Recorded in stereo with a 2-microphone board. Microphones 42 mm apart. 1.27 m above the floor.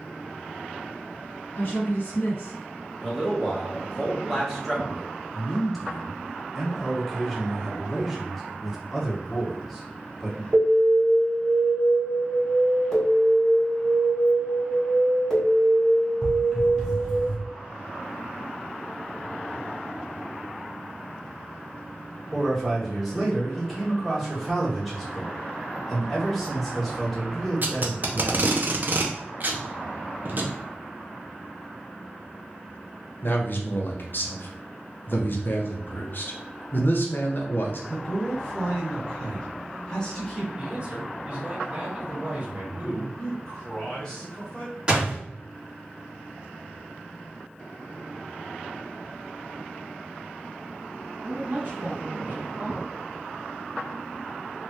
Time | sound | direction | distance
1.6 | a woman speaking | 60° left (ahead or behind) | 1.4 m
3.0 | a man speaking | centre (ahead or behind) | 1.3 m
5.3 | a man speaking | centre (ahead or behind) | 1.0 m
10.5 | an alarm | 10° left (ahead or behind) | 1.8 m
16.2 | footsteps | 10° left (ahead or behind) | 1.9 m
22.3 | a man speaking | centre (ahead or behind) | 1.5 m
27.6 | tape being pulled | 45° right (ahead or behind) | 0.5 m
33.2 | a man speaking | 55° left (ahead or behind) | 0.7 m
37.9 | a man speaking | 10° left (ahead or behind) | 1.7 m
40.6 | a man speaking | 25° right (ahead or behind) | 1.1 m
43.2 | a man speaking | 15° left (ahead or behind) | 0.8 m
44.9 | a door slam | 20° right (ahead or behind) | 1.4 m
51.2 | a woman speaking | 45° right (ahead or behind) | 1.8 m